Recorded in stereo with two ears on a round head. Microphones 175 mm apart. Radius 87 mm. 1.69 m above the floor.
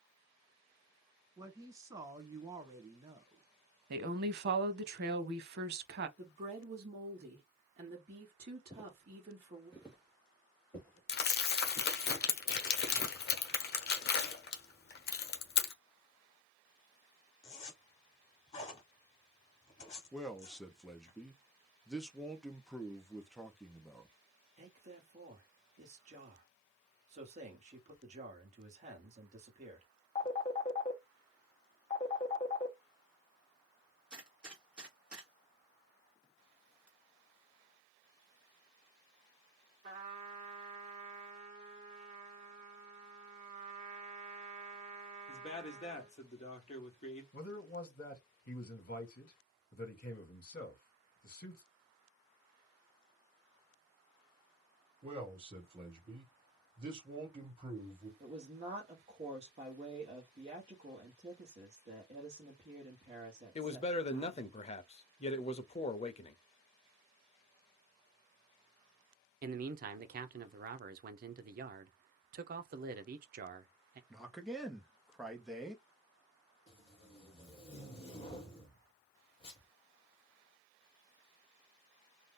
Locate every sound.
1.4 s a woman speaking: 15° right (ahead or behind), 0.7 m
3.9 s a woman speaking: 55° right (ahead or behind), 0.7 m
6.2 s a woman speaking: 40° right (ahead or behind), 1.2 m
8.7 s footsteps: 20° right (ahead or behind), 1.9 m; by 11.9 s 20° left (ahead or behind), 1.9 m
11.1 s crumpling: 55° left (ahead or behind), 0.9 m
17.4 s a zipper: 30° left (ahead or behind), 1.4 m
20.1 s a man speaking: centre (ahead or behind), 0.6 m
24.6 s a man speaking: 35° right (ahead or behind), 1.2 m
30.1 s a phone ringing: 35° left (ahead or behind), 1.2 m
34.1 s a gunshot: 5° right (ahead or behind), 1.4 m
39.8 s a trumpet: 35° right (ahead or behind), 1.3 m
45.3 s a man speaking: 35° left (ahead or behind), 1.2 m
47.3 s a man speaking: 45° left (ahead or behind), 1.6 m
55.0 s a man speaking: 35° right (ahead or behind), 1.6 m
58.2 s a woman speaking: 30° right (ahead or behind), 1.1 m
63.5 s a man speaking: 30° left (ahead or behind), 0.5 m
69.4 s a man speaking: 50° right (ahead or behind), 0.5 m
74.1 s a man speaking: centre (ahead or behind), 0.8 m
76.7 s tape being pulled: 30° left (ahead or behind), 1.3 m